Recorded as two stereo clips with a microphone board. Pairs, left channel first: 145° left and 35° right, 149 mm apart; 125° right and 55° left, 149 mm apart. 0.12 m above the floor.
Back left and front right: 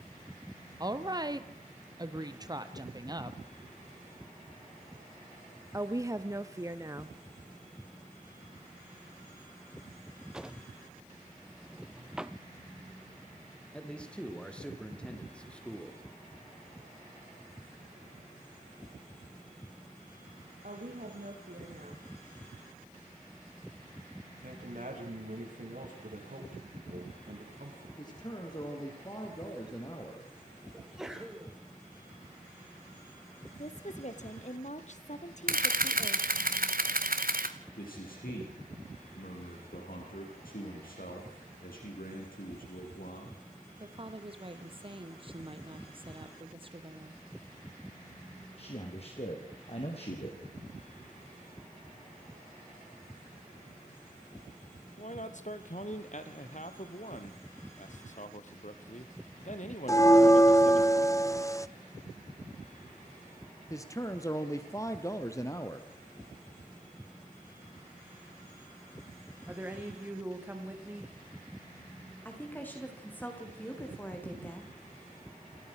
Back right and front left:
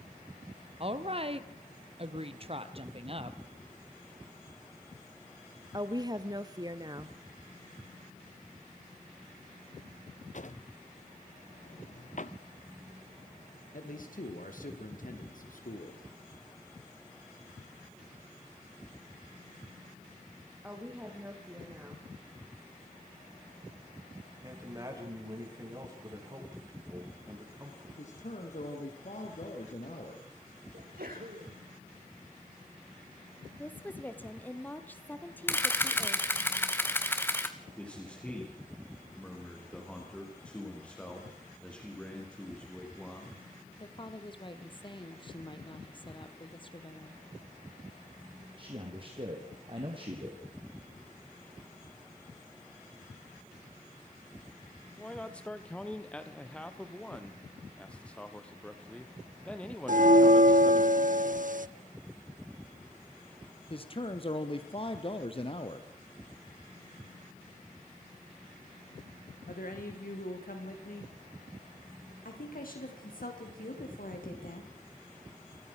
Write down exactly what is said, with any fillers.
All right, agreed Trot, jumping up. Oh, we have no fear now. At least two are superintendents of schools. Oh, we have no fear now. Can't imagine anything else would have helped people under comfort. Its turns are only five dollars an hour. This was written in March seventeen fifty-eight. This is he, murmured the hunter to himself as he ran to his wigwam. Their father was right in saying she might not have set out for yesterday. She understood. I know she did. Why not start counting at a half of one? Asked the sawhorse abruptly. Then anyone. His terms are only five dollars an hour. Are there any of you who will come with me? I think I should have consulted you before I did that.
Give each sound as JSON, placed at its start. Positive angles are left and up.
{"t": 0.8, "sound": "a woman speaking", "azimuth_deg": 20, "distance_m": 1.7}
{"t": 5.7, "sound": "a woman speaking", "azimuth_deg": 15, "distance_m": 1.2}
{"t": 10.3, "sound": "a drawer", "azimuth_deg": -120, "distance_m": 0.8}
{"t": 13.7, "sound": "a man speaking", "azimuth_deg": -130, "distance_m": 4.0}
{"t": 20.6, "sound": "a woman speaking", "azimuth_deg": -20, "distance_m": 5.0}
{"t": 24.4, "sound": "a man speaking", "azimuth_deg": -10, "distance_m": 8.5}
{"t": 28.0, "sound": "a man speaking", "azimuth_deg": -155, "distance_m": 4.5}
{"t": 30.7, "sound": "a sneeze", "azimuth_deg": 50, "distance_m": 6.0}
{"t": 33.6, "sound": "a woman speaking", "azimuth_deg": 160, "distance_m": 2.0}
{"t": 35.5, "sound": "a camera shutter", "azimuth_deg": -50, "distance_m": 2.0}
{"t": 37.8, "sound": "a man speaking", "azimuth_deg": 155, "distance_m": 6.5}
{"t": 43.8, "sound": "a woman speaking", "azimuth_deg": -75, "distance_m": 2.5}
{"t": 48.6, "sound": "a man speaking", "azimuth_deg": 105, "distance_m": 3.5}
{"t": 55.0, "sound": "a man speaking", "azimuth_deg": 155, "distance_m": 2.0}
{"t": 59.9, "sound": "a bell", "azimuth_deg": 80, "distance_m": 0.8}
{"t": 63.7, "sound": "a man speaking", "azimuth_deg": -155, "distance_m": 2.0}
{"t": 69.5, "sound": "a woman speaking", "azimuth_deg": -110, "distance_m": 5.5}
{"t": 72.2, "sound": "a woman speaking", "azimuth_deg": -135, "distance_m": 6.5}